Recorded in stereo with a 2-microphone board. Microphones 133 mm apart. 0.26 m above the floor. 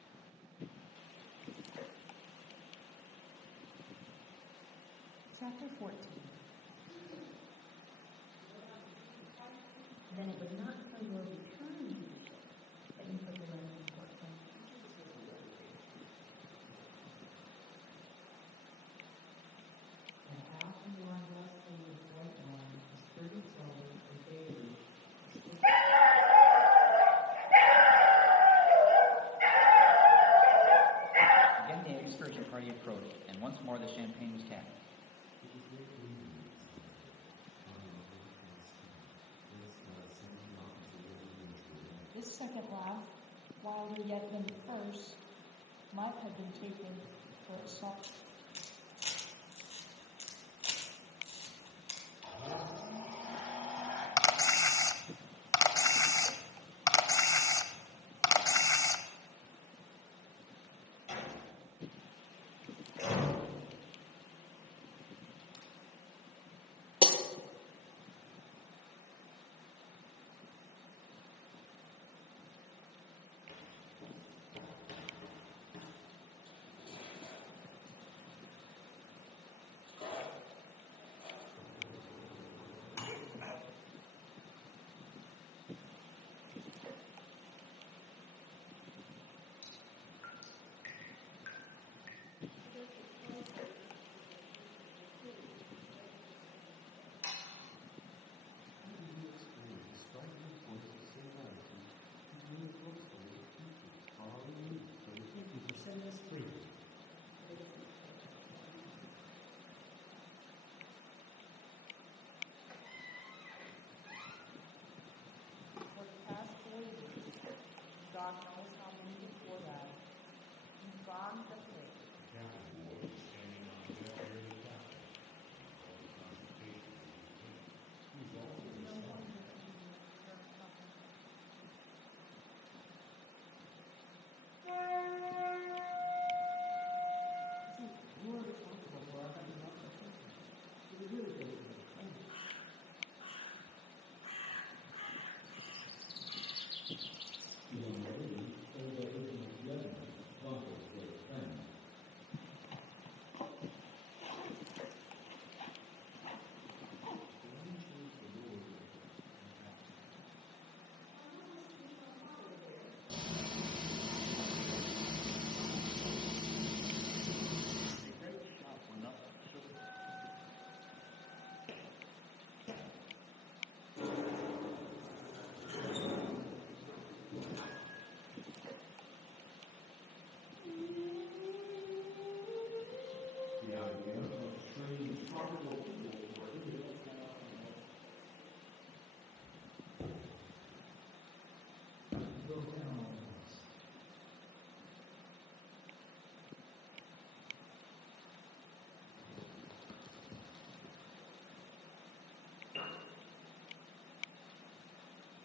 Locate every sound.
5.3 s a woman speaking: 25° right (ahead or behind), 1.2 m
6.8 s throat clearing: 30° left (ahead or behind), 4 m
8.4 s a woman speaking: 45° right (ahead or behind), 7 m
10.1 s a woman speaking: 15° right (ahead or behind), 1.6 m
14.5 s a man speaking: 65° left (ahead or behind), 4 m
20.2 s a woman speaking: 50° right (ahead or behind), 7.5 m
25.6 s a dog barking: 85° right, 1.3 m
31.6 s a man speaking: 10° right (ahead or behind), 1.3 m
35.4 s a man speaking: 75° left (ahead or behind), 6 m
42.1 s a woman speaking: 45° right (ahead or behind), 1.3 m
48.0 s a camera shutter: 45° left (ahead or behind), 2 m
52.2 s a blender: 5° right (ahead or behind), 4.5 m
54.2 s a camera shutter: 25° left (ahead or behind), 0.7 m
61.1 s a door slam: 65° left (ahead or behind), 5 m
65.5 s a finger snap: 40° left (ahead or behind), 5.5 m
67.0 s breaking glass: 40° right (ahead or behind), 0.9 m
73.5 s writing: 70° left (ahead or behind), 3.5 m
76.5 s cutlery clinking: 40° left (ahead or behind), 4.5 m
81.6 s a microwave: 20° left (ahead or behind), 1.9 m
83.0 s a sneeze: 20° right (ahead or behind), 1.3 m
89.6 s dripping: 10° left (ahead or behind), 3 m
92.7 s a woman speaking: centre (ahead or behind), 3.5 m
97.2 s sawing: 15° right (ahead or behind), 3.5 m
98.8 s a man speaking: 35° left (ahead or behind), 1.9 m
105.3 s a man speaking: 65° left (ahead or behind), 2.5 m
107.4 s a woman speaking: 40° left (ahead or behind), 4 m
112.7 s a squeak: 5° left (ahead or behind), 1.6 m
116.0 s a woman speaking: 20° left (ahead or behind), 1.6 m
122.2 s a man speaking: centre (ahead or behind), 4.5 m
128.6 s a woman speaking: 5° left (ahead or behind), 1.5 m
134.6 s a flute: 65° left (ahead or behind), 3 m
137.7 s a man speaking: 20° left (ahead or behind), 1.4 m
142.3 s a bird: 50° left (ahead or behind), 1.0 m
147.7 s a man speaking: 45° left (ahead or behind), 3.5 m
152.3 s a zipper: 60° left (ahead or behind), 0.8 m
157.3 s a man speaking: 40° right (ahead or behind), 3 m
161.1 s a woman speaking: 60° right (ahead or behind), 2 m
163.1 s frying: 35° right (ahead or behind), 4 m
168.0 s a man speaking: 10° left (ahead or behind), 1.6 m
169.7 s a flute: 15° right (ahead or behind), 7.5 m
171.7 s a clap: 70° left (ahead or behind), 4.5 m
174.0 s a sliding door: 50° left (ahead or behind), 4 m
180.6 s singing: 65° left (ahead or behind), 3.5 m
183.6 s a man speaking: 55° right (ahead or behind), 6.5 m
186.8 s hammering: 50° right (ahead or behind), 3.5 m
192.4 s a man speaking: 35° right (ahead or behind), 5.5 m
199.2 s tearing paper: 35° left (ahead or behind), 1.7 m
202.7 s a piano: 60° right (ahead or behind), 6.5 m